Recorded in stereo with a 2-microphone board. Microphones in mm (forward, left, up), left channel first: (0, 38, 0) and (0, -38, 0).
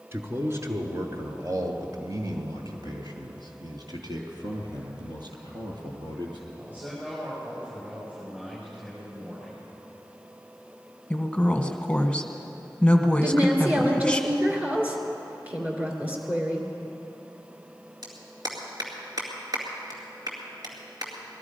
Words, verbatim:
To close to a worker all but the menial occupations is to take from him the most powerful motives. Send out our order for help from nine to ten in the morning. They were girls, of course. No boys could ever. Did Nancy Ellen just leave your house? Came a breathless query.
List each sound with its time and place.
0.1 s a man speaking: 30° right (ahead or behind), 1.6 m; by 6.4 s 65° right (ahead or behind), 4.5 m
6.6 s a man speaking: 20° right (ahead or behind), 6.5 m
11.1 s a woman speaking: 15° left (ahead or behind), 1.1 m
13.2 s a woman speaking: 20° right (ahead or behind), 2.5 m
18.0 s a clap: 60° right (ahead or behind), 2.5 m